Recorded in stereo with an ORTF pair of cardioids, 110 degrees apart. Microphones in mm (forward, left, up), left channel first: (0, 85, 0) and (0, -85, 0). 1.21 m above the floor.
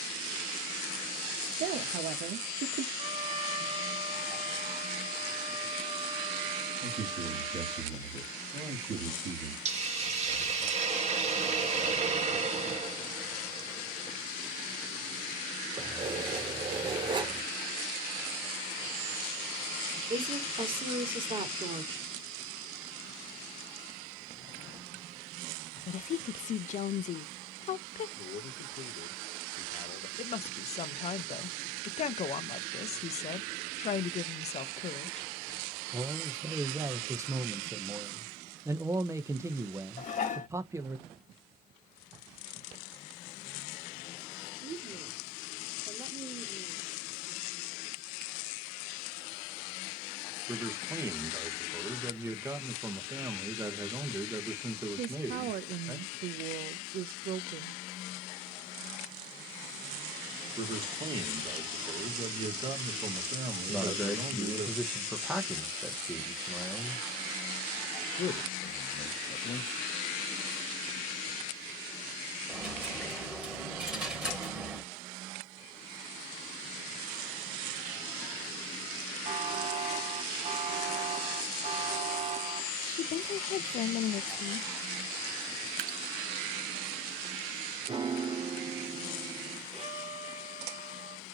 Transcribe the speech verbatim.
Still however he could I think you're impressive of it. Why should we see them? Is it as serious as that, George? But if he could see Jonesy, how pitiful. It must be some time, though. It can't go on like this, he said, trying to give himself courage. All is very well at this moment, said Moran, and all may continue well. The popular... Leave me, or let me leave you. River claimed, I suppose, that he had gotten it from a family that had owned it ever since it was His made. His power in right? the world is broken. River claimed, I suppose, that he had gotten it from a family Not that had owned it. Not a position for packing that baby smile. Good. She bent her head for a minute or two.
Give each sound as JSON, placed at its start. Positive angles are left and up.
{"t": 1.5, "sound": "a woman speaking", "azimuth_deg": -65, "distance_m": 1.0}
{"t": 3.0, "sound": "a trumpet", "azimuth_deg": -40, "distance_m": 1.8}
{"t": 6.8, "sound": "a man speaking", "azimuth_deg": -45, "distance_m": 3.0}
{"t": 9.7, "sound": "a hiss", "azimuth_deg": -45, "distance_m": 2.5}
{"t": 15.8, "sound": "keys jangling", "azimuth_deg": -30, "distance_m": 0.6}
{"t": 20.1, "sound": "a woman speaking", "azimuth_deg": -35, "distance_m": 2.5}
{"t": 25.9, "sound": "a woman speaking", "azimuth_deg": 45, "distance_m": 0.7}
{"t": 28.2, "sound": "a man speaking", "azimuth_deg": 65, "distance_m": 1.1}
{"t": 30.2, "sound": "a woman speaking", "azimuth_deg": 40, "distance_m": 0.7}
{"t": 35.9, "sound": "a man speaking", "azimuth_deg": -20, "distance_m": 0.9}
{"t": 40.0, "sound": "dishes clattering", "azimuth_deg": 50, "distance_m": 1.0}
{"t": 44.6, "sound": "a woman speaking", "azimuth_deg": -45, "distance_m": 2.5}
{"t": 50.5, "sound": "a man speaking", "azimuth_deg": -15, "distance_m": 1.3}
{"t": 55.0, "sound": "a woman speaking", "azimuth_deg": -60, "distance_m": 0.7}
{"t": 60.6, "sound": "a man speaking", "azimuth_deg": -30, "distance_m": 1.8}
{"t": 63.7, "sound": "a man speaking", "azimuth_deg": -5, "distance_m": 1.0}
{"t": 68.2, "sound": "a man speaking", "azimuth_deg": 30, "distance_m": 0.8}
{"t": 72.5, "sound": "a dropped coin", "azimuth_deg": -5, "distance_m": 2.0}
{"t": 79.2, "sound": "a buzzer", "azimuth_deg": -50, "distance_m": 1.3}
{"t": 82.8, "sound": "a woman speaking", "azimuth_deg": 50, "distance_m": 0.5}
{"t": 85.8, "sound": "dripping", "azimuth_deg": -65, "distance_m": 0.8}
{"t": 87.9, "sound": "a piano", "azimuth_deg": -30, "distance_m": 0.7}
{"t": 89.7, "sound": "a violin", "azimuth_deg": -45, "distance_m": 2.5}